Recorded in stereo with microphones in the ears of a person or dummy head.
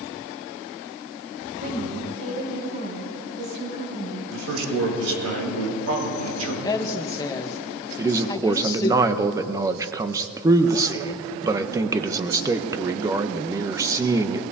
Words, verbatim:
The first war of this kind would probably terminate. Edison says, it is, of course, undeniable that knowledge comes through the seeing, but I think it is a mistake to regard the mere seeing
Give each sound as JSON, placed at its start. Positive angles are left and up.
{"t": 1.6, "sound": "a woman speaking", "side_deg": -65, "distance_m": 4.0}
{"t": 4.3, "sound": "a man speaking", "side_deg": -80, "distance_m": 5.0}
{"t": 6.6, "sound": "a woman speaking", "side_deg": 25, "distance_m": 1.0}
{"t": 8.0, "sound": "a man speaking", "side_deg": -15, "distance_m": 0.7}